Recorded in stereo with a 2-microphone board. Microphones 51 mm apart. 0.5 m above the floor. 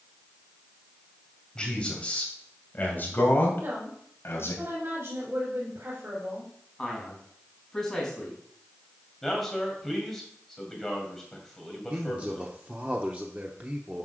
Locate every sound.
1.6 s a man speaking: 15° left (ahead or behind), 3 m; by 4.5 s 50° left (ahead or behind), 3 m
3.5 s a woman speaking: 50° right (ahead or behind), 2.5 m
6.8 s a man speaking: 5° left (ahead or behind), 3.5 m
9.2 s a man speaking: 5° left (ahead or behind), 3 m
11.9 s a man speaking: 25° right (ahead or behind), 0.8 m